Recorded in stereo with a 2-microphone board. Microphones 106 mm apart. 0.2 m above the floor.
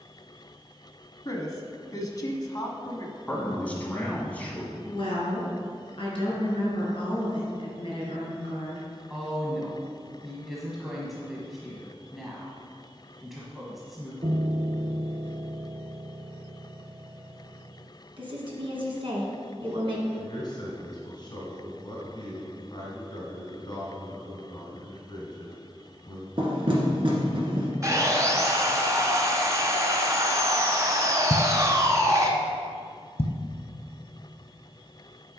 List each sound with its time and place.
1.2 s a woman speaking: 35° left (ahead or behind), 1.2 m
3.3 s a man speaking: 15° left (ahead or behind), 1.6 m
4.8 s a woman speaking: 55° left (ahead or behind), 3 m
9.1 s a woman speaking: centre (ahead or behind), 1.2 m
14.2 s a piano: 65° right (ahead or behind), 0.5 m
18.2 s a woman speaking: 55° right (ahead or behind), 1.9 m
20.2 s a man speaking: 45° left (ahead or behind), 1.5 m
26.4 s knocking: 55° right (ahead or behind), 1.7 m
27.8 s sawing: 30° right (ahead or behind), 1.0 m
31.3 s a thud: 65° left (ahead or behind), 1.1 m